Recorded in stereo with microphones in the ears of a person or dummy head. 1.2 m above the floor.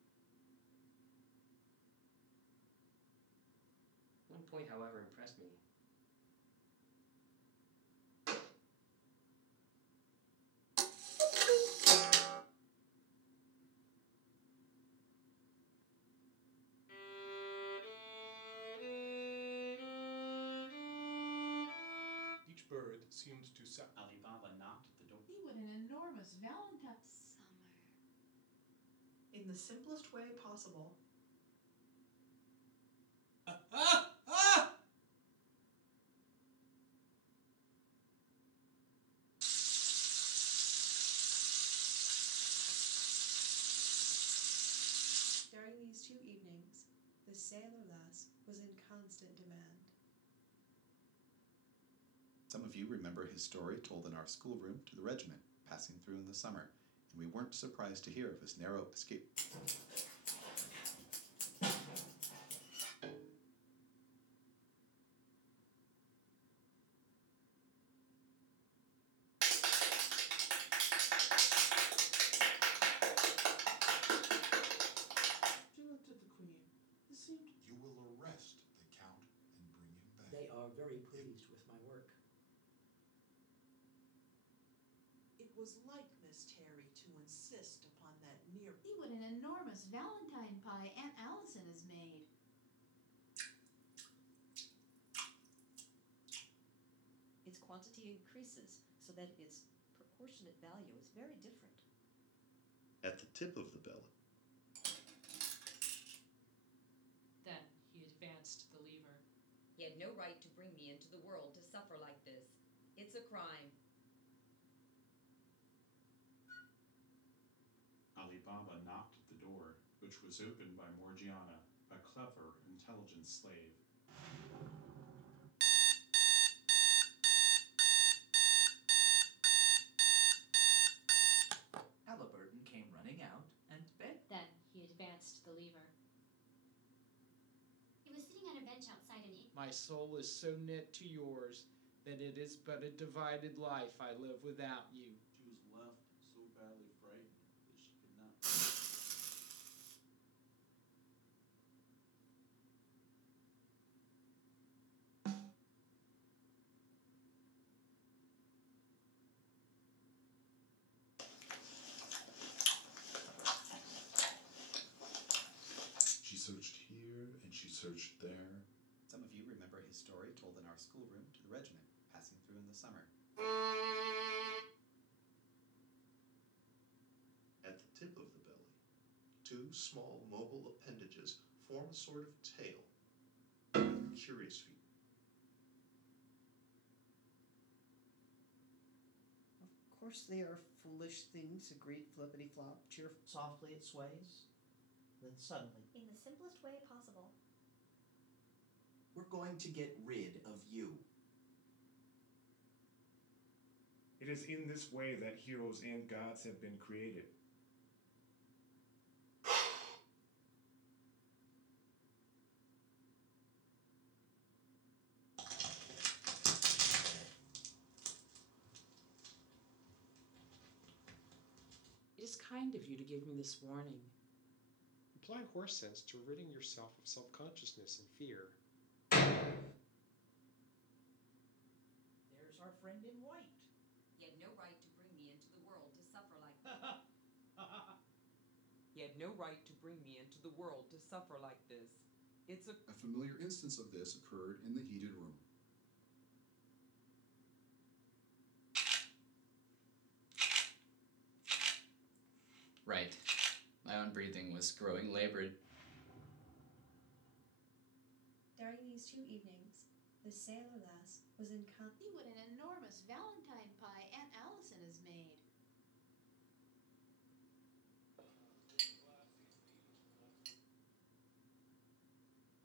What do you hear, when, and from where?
4.3 s a man speaking: 55° right (ahead or behind), 2 m
8.3 s a gunshot: 65° right (ahead or behind), 1.6 m
10.8 s a chime: 55° right (ahead or behind), 0.8 m
16.9 s a violin: 40° left (ahead or behind), 0.7 m
22.5 s a man speaking: 55° right (ahead or behind), 1.6 m
23.9 s a man speaking: 80° right, 2.5 m
25.3 s a woman speaking: 45° left (ahead or behind), 1.1 m
27.0 s whispering: centre (ahead or behind), 0.6 m
29.3 s a woman speaking: 80° right, 2.5 m
33.5 s a scream: 60° right (ahead or behind), 2.5 m
39.4 s frying: 85° right, 2.5 m
45.5 s a woman speaking: 70° right (ahead or behind), 1.6 m
52.5 s a man speaking: 80° right, 0.9 m
59.4 s scissors: 40° left (ahead or behind), 1.0 m
63.0 s a piano: 40° right (ahead or behind), 0.6 m
69.4 s a clap: 60° right (ahead or behind), 1.5 m
75.7 s a woman speaking: 70° left (ahead or behind), 1.3 m
77.6 s a man speaking: 75° right (ahead or behind), 2.5 m
80.2 s a man speaking: 55° right (ahead or behind), 1.5 m
85.4 s a woman speaking: 70° right (ahead or behind), 1.8 m
88.8 s a woman speaking: 65° left (ahead or behind), 0.9 m
93.4 s dripping: 65° right (ahead or behind), 2.5 m
97.5 s a man speaking: 5° left (ahead or behind), 1.0 m
103.0 s a man speaking: 35° left (ahead or behind), 0.5 m
104.8 s a dropped coin: 55° right (ahead or behind), 1.0 m
107.4 s a woman speaking: 80° right, 1.5 m
109.8 s a woman speaking: 40° left (ahead or behind), 0.9 m
116.5 s a flute: 15° left (ahead or behind), 0.8 m
118.2 s a man speaking: 65° left (ahead or behind), 1.4 m
124.1 s a whoosh: 70° right (ahead or behind), 0.8 m
125.6 s an alarm clock: 65° right (ahead or behind), 0.6 m
132.1 s a man speaking: 80° right, 2 m
134.3 s a woman speaking: 25° left (ahead or behind), 1.2 m
138.1 s a woman speaking: 75° right (ahead or behind), 2.5 m
139.5 s a woman speaking: 50° right (ahead or behind), 0.7 m
145.3 s a man speaking: 80° right, 2.5 m
148.4 s a hiss: 50° right (ahead or behind), 0.9 m
155.2 s a snare drum: 70° right (ahead or behind), 0.5 m
161.2 s chewing: 80° left, 0.7 m
166.2 s a man speaking: 85° left, 1.8 m
169.1 s a man speaking: 65° right (ahead or behind), 1.4 m
173.4 s a violin: 60° right (ahead or behind), 2.5 m
177.6 s a man speaking: 75° right (ahead or behind), 2.0 m
183.7 s a piano: 50° right (ahead or behind), 0.6 m
189.6 s a man speaking: 55° left (ahead or behind), 0.6 m
193.3 s a man speaking: 15° left (ahead or behind), 1.0 m
195.9 s a woman speaking: 15° right (ahead or behind), 0.9 m
199.2 s a man speaking: 85° right, 2.5 m
204.2 s a man speaking: 50° left (ahead or behind), 1.0 m
209.4 s breathing: 30° right (ahead or behind), 0.8 m
215.4 s a crack: 60° right (ahead or behind), 1.5 m
222.2 s a woman speaking: 5° right (ahead or behind), 0.8 m
225.2 s a man speaking: 45° left (ahead or behind), 0.6 m
229.1 s a door slam: 50° left (ahead or behind), 0.5 m
232.3 s a man speaking: 10° left (ahead or behind), 1.0 m
234.2 s a woman speaking: 60° right (ahead or behind), 2.0 m
236.6 s laughter: 20° right (ahead or behind), 1.0 m
238.9 s a woman speaking: 5° left (ahead or behind), 0.6 m
242.9 s a man speaking: 75° right (ahead or behind), 1.7 m
248.8 s a camera shutter: 5° right (ahead or behind), 0.5 m
252.9 s a man speaking: 65° right (ahead or behind), 1.1 m
255.6 s a whoosh: 40° left (ahead or behind), 1.6 m
258.6 s a woman speaking: 70° right (ahead or behind), 2.5 m
262.0 s a woman speaking: 65° right (ahead or behind), 1.3 m
268.2 s a clink: 65° right (ahead or behind), 1.9 m